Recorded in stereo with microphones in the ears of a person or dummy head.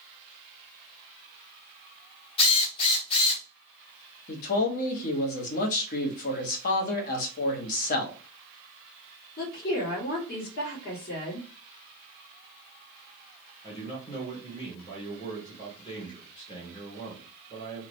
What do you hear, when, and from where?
2.4 s a drill: 30° left (ahead or behind), 0.8 m
4.3 s a man speaking: 50° left (ahead or behind), 0.7 m
9.4 s a woman speaking: 55° left (ahead or behind), 1.4 m
13.6 s a man speaking: 30° left (ahead or behind), 1.8 m